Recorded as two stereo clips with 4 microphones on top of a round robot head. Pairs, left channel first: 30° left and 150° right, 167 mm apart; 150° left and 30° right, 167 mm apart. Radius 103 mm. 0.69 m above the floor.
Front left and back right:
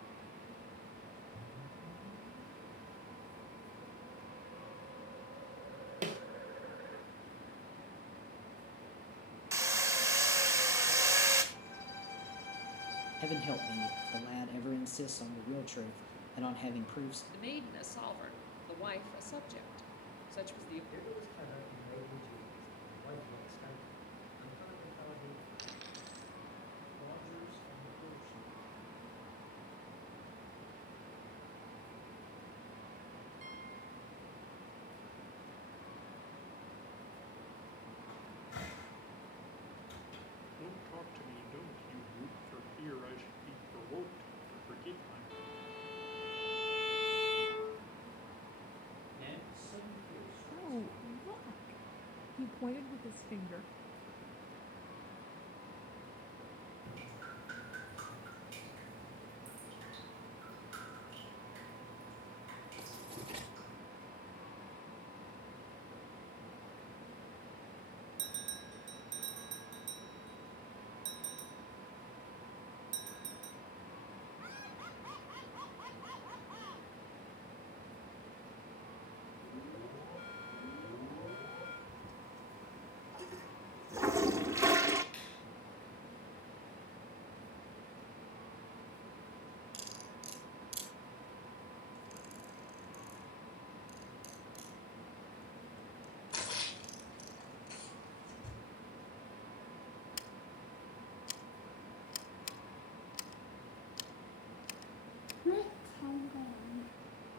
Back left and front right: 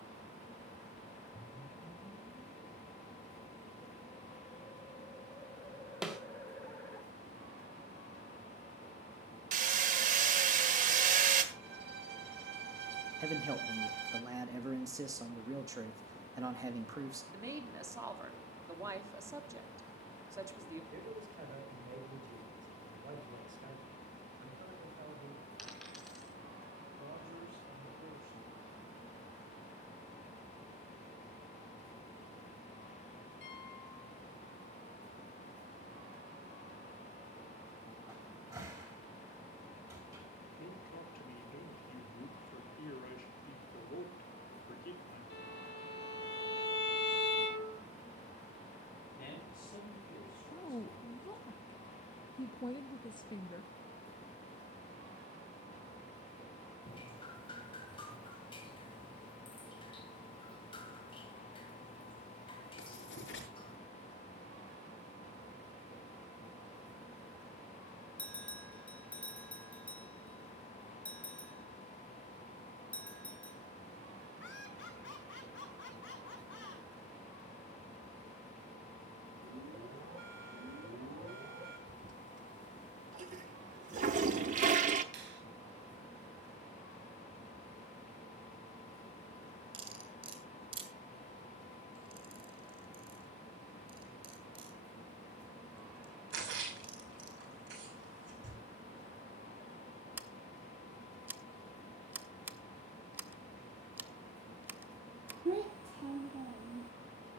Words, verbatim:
Heaven help me if the lad ever insists on the real truth and on having proofs. The maiden a sovereign, the wife a subject. Such was the... If it was clever and made with Jesus, why did you escape? I'm going to tell you, Rogers and the Wilson. Don't talk to me, don't you weak for fear I should be provoked or forget myself. And sudden fear strikes me. Oh, look! He pointed with his finger. Rick, calm down.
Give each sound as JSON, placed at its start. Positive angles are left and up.
{"t": 1.4, "sound": "a whoosh", "azimuth_deg": -130, "distance_m": 1.0}
{"t": 6.0, "sound": "a snare drum", "azimuth_deg": -115, "distance_m": 2.0}
{"t": 9.5, "sound": "hammering", "azimuth_deg": -75, "distance_m": 1.4}
{"t": 11.5, "sound": "a violin", "azimuth_deg": -45, "distance_m": 1.5}
{"t": 13.2, "sound": "a man speaking", "azimuth_deg": 25, "distance_m": 1.0}
{"t": 17.3, "sound": "a woman speaking", "azimuth_deg": 40, "distance_m": 1.6}
{"t": 20.9, "sound": "a man speaking", "azimuth_deg": 10, "distance_m": 3.0}
{"t": 25.6, "sound": "a dropped coin", "azimuth_deg": -120, "distance_m": 4.0}
{"t": 27.0, "sound": "a man speaking", "azimuth_deg": 5, "distance_m": 3.5}
{"t": 33.4, "sound": "a piano", "azimuth_deg": 165, "distance_m": 2.5}
{"t": 38.1, "sound": "a cupboard door", "azimuth_deg": 40, "distance_m": 7.0}
{"t": 40.6, "sound": "a man speaking", "azimuth_deg": 120, "distance_m": 2.0}
{"t": 45.3, "sound": "a violin", "azimuth_deg": 120, "distance_m": 3.0}
{"t": 49.2, "sound": "a man speaking", "azimuth_deg": 180, "distance_m": 3.0}
{"t": 50.5, "sound": "a woman speaking", "azimuth_deg": 105, "distance_m": 0.7}
{"t": 56.8, "sound": "dripping", "azimuth_deg": -150, "distance_m": 1.9}
{"t": 62.8, "sound": "writing", "azimuth_deg": 150, "distance_m": 6.5}
{"t": 68.2, "sound": "a bell", "azimuth_deg": -130, "distance_m": 1.7}
{"t": 74.4, "sound": "laughter", "azimuth_deg": 135, "distance_m": 7.0}
{"t": 79.4, "sound": "an alarm", "azimuth_deg": -20, "distance_m": 5.0}
{"t": 81.9, "sound": "a toilet flushing", "azimuth_deg": -75, "distance_m": 1.1}
{"t": 85.1, "sound": "a finger snap", "azimuth_deg": -50, "distance_m": 3.5}
{"t": 89.7, "sound": "cutlery clinking", "azimuth_deg": -90, "distance_m": 2.0}
{"t": 96.3, "sound": "a splash", "azimuth_deg": -35, "distance_m": 6.0}
{"t": 100.2, "sound": "scissors", "azimuth_deg": 45, "distance_m": 0.7}
{"t": 105.5, "sound": "a child speaking", "azimuth_deg": 25, "distance_m": 0.6}